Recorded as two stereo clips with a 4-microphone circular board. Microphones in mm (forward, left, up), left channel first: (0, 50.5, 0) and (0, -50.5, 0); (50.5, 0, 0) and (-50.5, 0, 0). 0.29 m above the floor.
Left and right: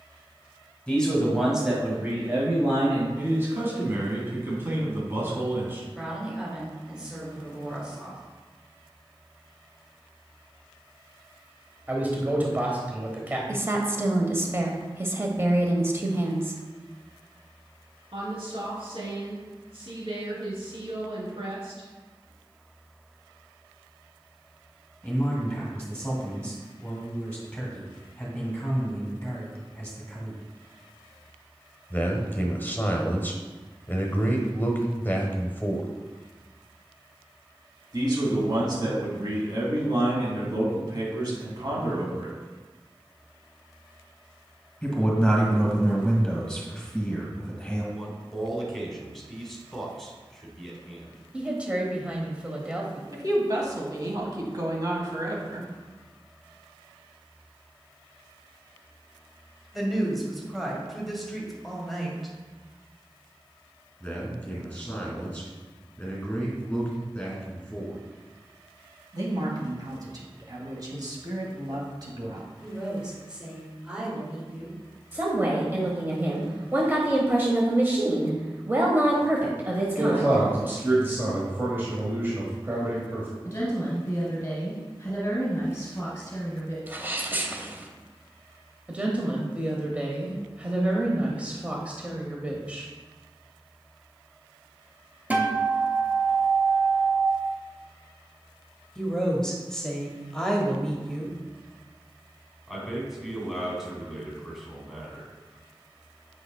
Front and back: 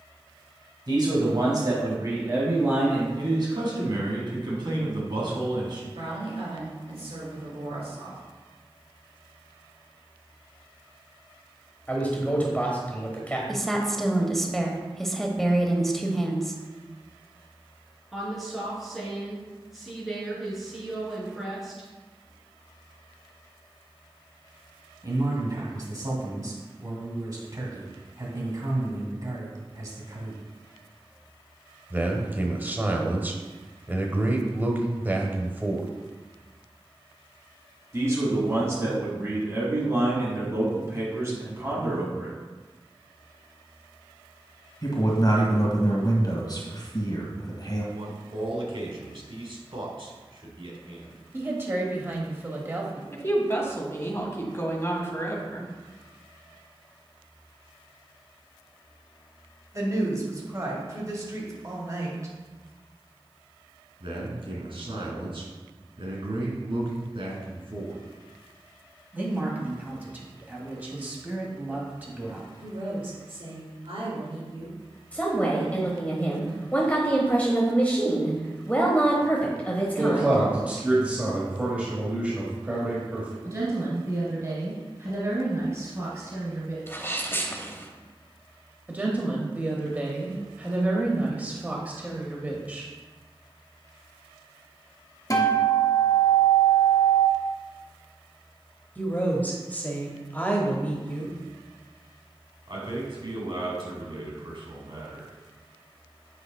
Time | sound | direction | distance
0.9 | a man speaking | 165° left | 1.7 m
3.2 | a man speaking | 150° right | 1.9 m
6.0 | a woman speaking | 170° right | 3 m
11.9 | a man speaking | 50° right | 1.2 m
13.5 | a woman speaking | 85° right | 1.0 m
18.1 | a woman speaking | 90° right | 3.5 m
25.0 | a man speaking | 165° left | 2 m
31.9 | a man speaking | 135° left | 1.0 m
37.9 | a man speaking | 125° right | 2.5 m
44.8 | a man speaking | 10° left | 1.8 m
48.0 | a man speaking | 175° left | 1.8 m
51.3 | a woman speaking | 150° right | 1.3 m
53.1 | a woman speaking | 55° right | 1.8 m
59.7 | a woman speaking | straight behind | 1.7 m
64.0 | a man speaking | 165° left | 2.5 m
69.1 | a man speaking | 115° right | 1.9 m
72.6 | a woman speaking | 170° right | 3 m
75.1 | a woman speaking | 55° right | 1.0 m
80.0 | a man speaking | 125° right | 1.4 m
83.5 | a woman speaking | 140° left | 1.3 m
86.9 | a sneeze | 40° right | 1.0 m
88.9 | a woman speaking | 140° right | 0.9 m
95.3 | a guitar | 25° right | 1.1 m
99.0 | a woman speaking | 20° left | 1.2 m
102.7 | a man speaking | 175° right | 2.5 m